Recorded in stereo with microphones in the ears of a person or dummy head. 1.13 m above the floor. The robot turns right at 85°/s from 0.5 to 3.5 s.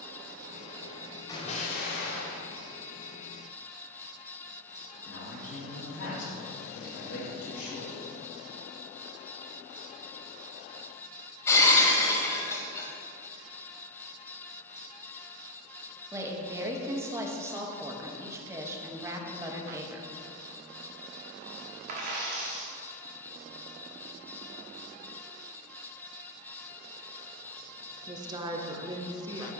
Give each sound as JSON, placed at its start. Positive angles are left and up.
{"t": 1.3, "sound": "an explosion", "azimuth_deg": 25, "distance_m": 1.6}
{"t": 5.1, "sound": "a man speaking", "side_deg": 75, "distance_m": 2.5}
{"t": 11.5, "sound": "breaking glass", "side_deg": 20, "distance_m": 1.7}
{"t": 16.1, "sound": "a woman speaking", "side_deg": -15, "distance_m": 1.0}
{"t": 21.9, "sound": "a dropped coin", "side_deg": -50, "distance_m": 1.2}
{"t": 28.1, "sound": "a woman speaking", "side_deg": -20, "distance_m": 0.9}